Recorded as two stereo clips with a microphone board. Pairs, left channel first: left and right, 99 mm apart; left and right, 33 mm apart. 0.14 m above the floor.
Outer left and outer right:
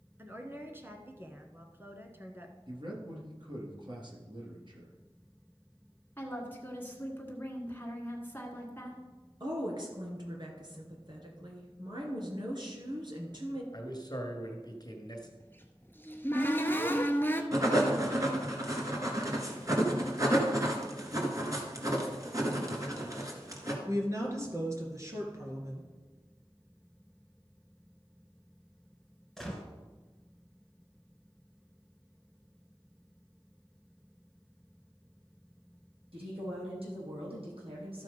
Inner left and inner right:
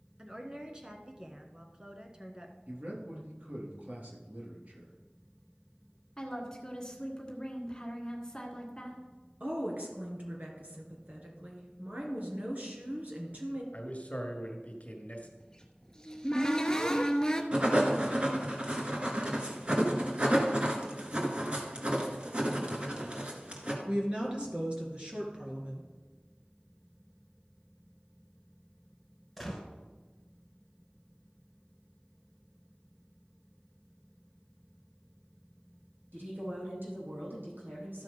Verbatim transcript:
An ordinary chat began while Clodagh turned up. He read what he could of classic literature. I love to go to sleep with the rain pattering outside like that. Oh, exclaimed Rebecca sympathetically. Mine was no shoes and too many... I was sorry when it became necessary. We have now disposed of the short parliament. Did he go out into the world and declare himself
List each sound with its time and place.
0.2 s a woman speaking: 25° right (ahead or behind), 1.3 m
2.7 s a man speaking: 50° right (ahead or behind), 2.5 m
6.2 s a woman speaking: 20° left (ahead or behind), 1.8 m
9.4 s a woman speaking: 50° right (ahead or behind), 2.5 m
13.7 s a man speaking: 45° left (ahead or behind), 1.8 m
15.4 s a cupboard door: 20° left (ahead or behind), 0.9 m
17.5 s writing: 35° right (ahead or behind), 1.6 m
23.9 s a woman speaking: 30° right (ahead or behind), 1.9 m
29.4 s a gunshot: 5° left (ahead or behind), 2 m
36.1 s a woman speaking: 75° right (ahead or behind), 5 m